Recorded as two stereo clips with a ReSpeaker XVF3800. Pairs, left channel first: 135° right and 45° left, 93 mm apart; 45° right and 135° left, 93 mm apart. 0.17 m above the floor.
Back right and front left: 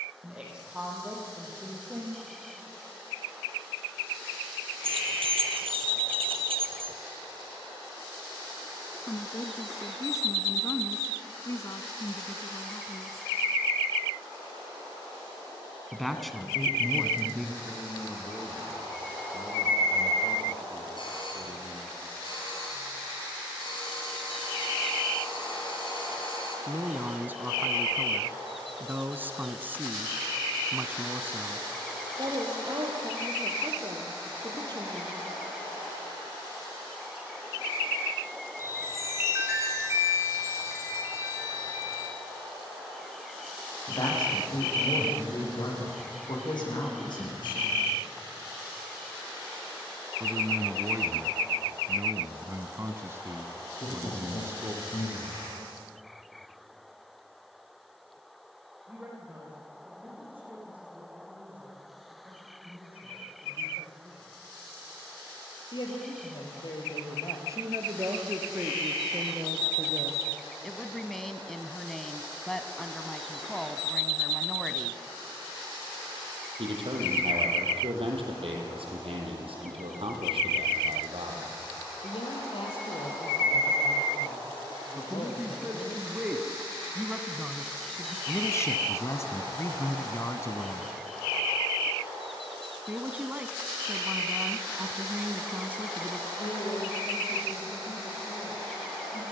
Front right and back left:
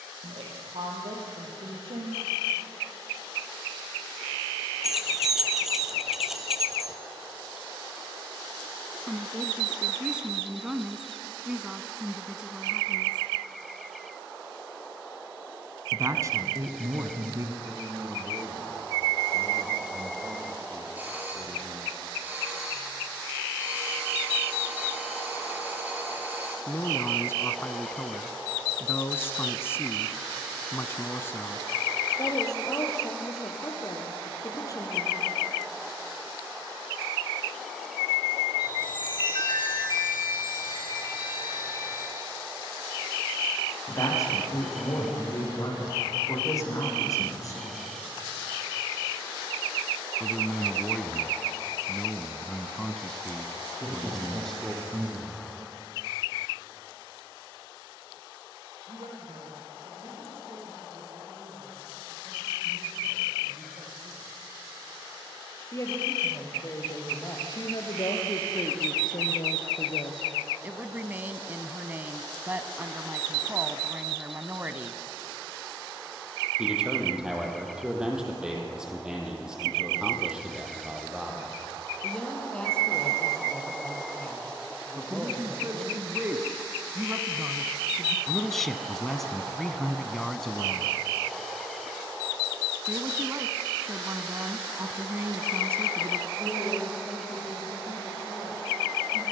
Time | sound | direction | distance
0.2 | a woman speaking | 125° left | 7 m
4.8 | keys jangling | 50° left | 3 m
9.1 | a woman speaking | 150° right | 1.3 m
15.9 | a woman speaking | 135° left | 1.7 m
17.6 | a man speaking | 170° right | 4 m
20.9 | a doorbell | 155° right | 4 m
26.7 | a man speaking | 5° right | 1.1 m
32.2 | a woman speaking | 5° left | 4.5 m
38.6 | a chime | 15° right | 8 m
43.9 | a woman speaking | 100° right | 10 m
50.2 | a man speaking | 35° left | 1.4 m
53.8 | a man speaking | 150° right | 6.5 m
58.9 | a man speaking | 115° left | 8 m
65.7 | a woman speaking | 100° right | 4.5 m
67.5 | a woman speaking | 10° right | 3 m
70.6 | a woman speaking | 145° left | 1.0 m
76.6 | a man speaking | 55° left | 4.5 m
82.0 | a man speaking | 125° right | 4.5 m
85.0 | a man speaking | 105° left | 1.5 m
87.0 | a man speaking | 115° left | 1.3 m
88.3 | a man speaking | 130° right | 1.4 m
92.9 | a woman speaking | 100° left | 1.2 m
96.4 | a woman speaking | 155° right | 6 m